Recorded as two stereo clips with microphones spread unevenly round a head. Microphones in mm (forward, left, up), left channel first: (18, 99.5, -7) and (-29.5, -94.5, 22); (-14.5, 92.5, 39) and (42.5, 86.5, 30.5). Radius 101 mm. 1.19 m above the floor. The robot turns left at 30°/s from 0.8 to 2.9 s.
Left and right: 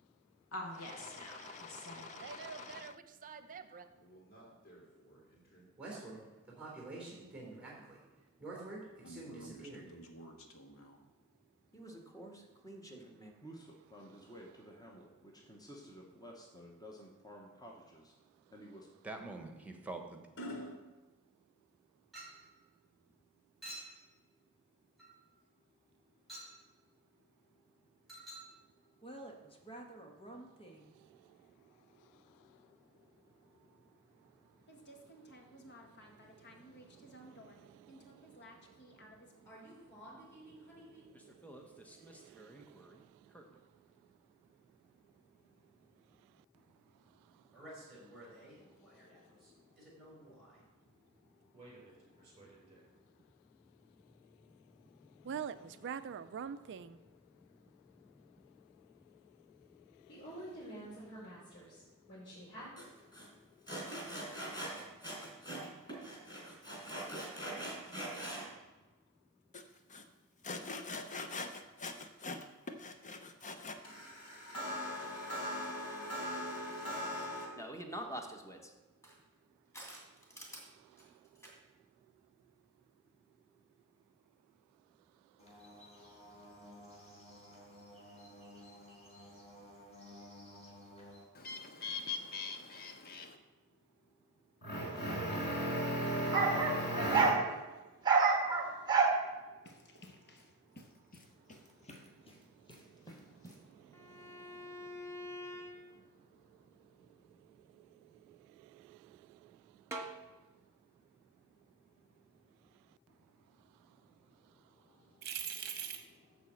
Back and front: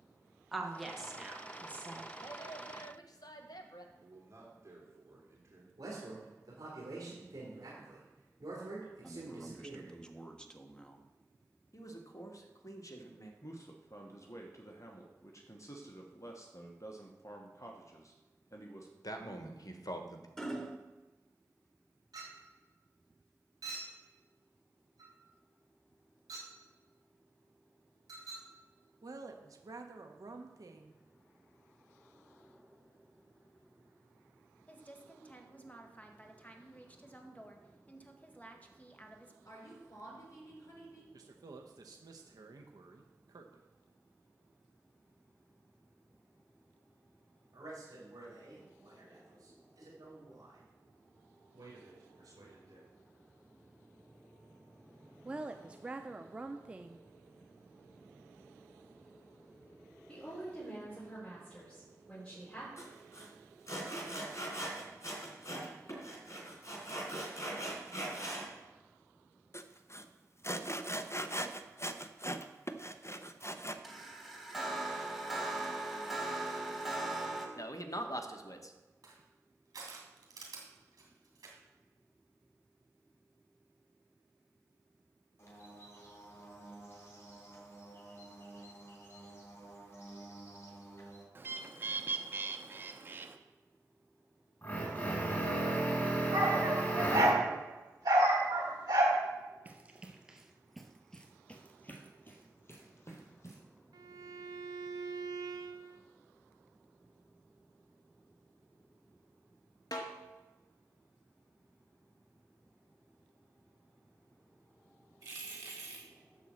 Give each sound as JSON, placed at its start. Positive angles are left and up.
{"t": 0.5, "sound": "a woman speaking", "azimuth_deg": 85, "distance_m": 1.4}
{"t": 2.2, "sound": "a woman speaking", "azimuth_deg": -135, "distance_m": 0.8}
{"t": 4.0, "sound": "a man speaking", "azimuth_deg": 30, "distance_m": 3.0}
{"t": 5.8, "sound": "a man speaking", "azimuth_deg": -20, "distance_m": 3.5}
{"t": 9.0, "sound": "a man speaking", "azimuth_deg": 100, "distance_m": 1.5}
{"t": 11.7, "sound": "a man speaking", "azimuth_deg": 150, "distance_m": 1.6}
{"t": 13.4, "sound": "a man speaking", "azimuth_deg": 145, "distance_m": 1.2}
{"t": 19.0, "sound": "a man speaking", "azimuth_deg": 170, "distance_m": 1.2}
{"t": 20.4, "sound": "hammering", "azimuth_deg": 100, "distance_m": 1.3}
{"t": 22.1, "sound": "a clink", "azimuth_deg": -15, "distance_m": 5.0}
{"t": 29.0, "sound": "a woman speaking", "azimuth_deg": 10, "distance_m": 1.3}
{"t": 34.7, "sound": "a woman speaking", "azimuth_deg": 110, "distance_m": 1.9}
{"t": 39.5, "sound": "a woman speaking", "azimuth_deg": 155, "distance_m": 4.5}
{"t": 41.1, "sound": "a man speaking", "azimuth_deg": -10, "distance_m": 0.8}
{"t": 47.5, "sound": "a man speaking", "azimuth_deg": -15, "distance_m": 5.5}
{"t": 51.5, "sound": "a man speaking", "azimuth_deg": -40, "distance_m": 5.0}
{"t": 55.2, "sound": "a woman speaking", "azimuth_deg": -70, "distance_m": 0.5}
{"t": 60.1, "sound": "a woman speaking", "azimuth_deg": 110, "distance_m": 4.0}
{"t": 62.8, "sound": "sawing", "azimuth_deg": 150, "distance_m": 3.0}
{"t": 69.5, "sound": "sawing", "azimuth_deg": 130, "distance_m": 0.7}
{"t": 73.8, "sound": "a chime", "azimuth_deg": 85, "distance_m": 3.5}
{"t": 77.6, "sound": "a man speaking", "azimuth_deg": 150, "distance_m": 1.2}
{"t": 79.0, "sound": "crushing", "azimuth_deg": -5, "distance_m": 2.5}
{"t": 85.4, "sound": "a bird", "azimuth_deg": 140, "distance_m": 3.5}
{"t": 91.3, "sound": "a bird", "azimuth_deg": 40, "distance_m": 0.7}
{"t": 94.6, "sound": "a drill", "azimuth_deg": 120, "distance_m": 6.0}
{"t": 96.3, "sound": "a dog barking", "azimuth_deg": -40, "distance_m": 1.3}
{"t": 99.7, "sound": "running footsteps", "azimuth_deg": 55, "distance_m": 1.6}
{"t": 103.9, "sound": "a violin", "azimuth_deg": -5, "distance_m": 0.6}
{"t": 109.9, "sound": "a snare drum", "azimuth_deg": 180, "distance_m": 1.3}
{"t": 115.2, "sound": "keys jangling", "azimuth_deg": -65, "distance_m": 1.1}